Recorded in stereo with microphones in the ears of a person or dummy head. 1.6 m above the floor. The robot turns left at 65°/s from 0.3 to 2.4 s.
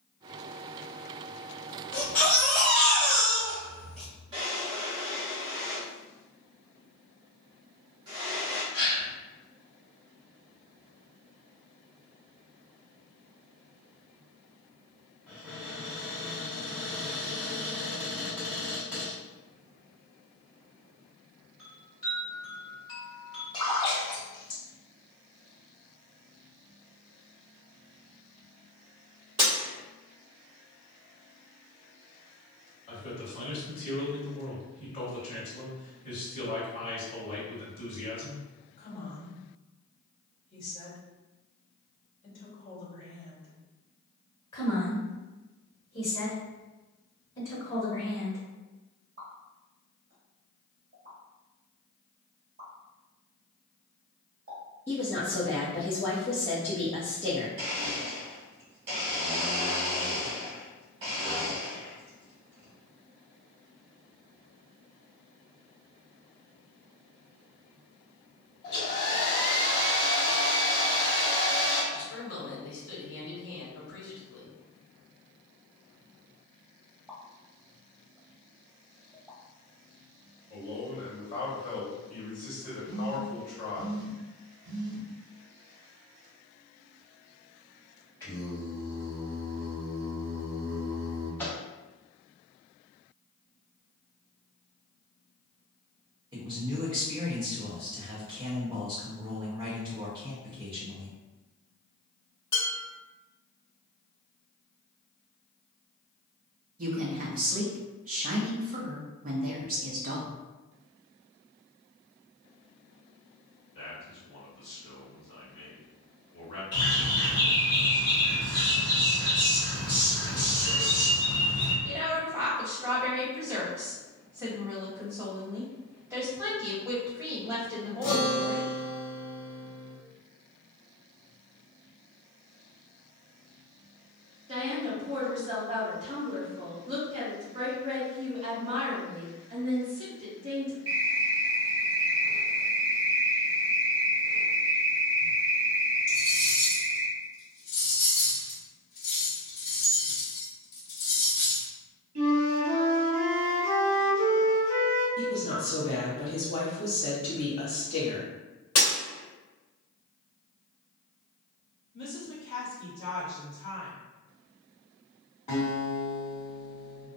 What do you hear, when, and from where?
1.9 s a baby crying: 35° left, 0.8 m; by 4.1 s 5° left, 0.8 m
4.3 s a drawer: 25° right (ahead or behind), 1.2 m
8.7 s a gasp: 50° left (ahead or behind), 1.4 m
15.3 s a cupboard door: centre (ahead or behind), 1.3 m
21.6 s a chime: 30° left (ahead or behind), 1.8 m
23.5 s a splash: 30° left (ahead or behind), 1.1 m
29.4 s breaking glass: 20° right (ahead or behind), 1.4 m
32.9 s a man speaking: 45° left (ahead or behind), 1.6 m
38.8 s a woman speaking: 40° left (ahead or behind), 1.4 m
44.5 s a woman speaking: 30° left (ahead or behind), 1.3 m
49.2 s a pop: 45° right (ahead or behind), 1.0 m
54.9 s a woman speaking: 10° left (ahead or behind), 0.6 m
57.6 s a blender: 30° right (ahead or behind), 1.2 m
68.6 s a hair dryer: 50° left (ahead or behind), 1.5 m
71.9 s a man speaking: 70° left (ahead or behind), 1.3 m
77.1 s a pop: 5° right (ahead or behind), 0.7 m
80.5 s a man speaking: 40° left (ahead or behind), 1.5 m
82.8 s a phone buzzing: 70° right (ahead or behind), 0.7 m
88.2 s singing: 15° left (ahead or behind), 1.6 m
91.4 s a microwave: 15° left (ahead or behind), 0.6 m
96.3 s a man speaking: 20° right (ahead or behind), 1.0 m
102.5 s dishes clattering: 25° left (ahead or behind), 1.4 m
106.8 s a woman speaking: 40° right (ahead or behind), 0.6 m
113.8 s a man speaking: 40° left (ahead or behind), 1.6 m
116.7 s a bird: 25° left (ahead or behind), 1.2 m
121.8 s a woman speaking: 15° right (ahead or behind), 1.1 m
128.0 s a guitar: 40° left (ahead or behind), 1.2 m
134.5 s a woman speaking: 30° right (ahead or behind), 0.9 m
140.9 s an alarm: 70° right (ahead or behind), 0.7 m
146.1 s cutlery clinking: 55° left (ahead or behind), 1.3 m
152.2 s a flute: 75° right (ahead or behind), 0.9 m
155.2 s a woman speaking: 35° left (ahead or behind), 0.9 m
158.8 s breaking glass: 40° left (ahead or behind), 1.2 m
161.9 s a woman speaking: 55° left (ahead or behind), 1.4 m
165.5 s a guitar: 35° left (ahead or behind), 1.3 m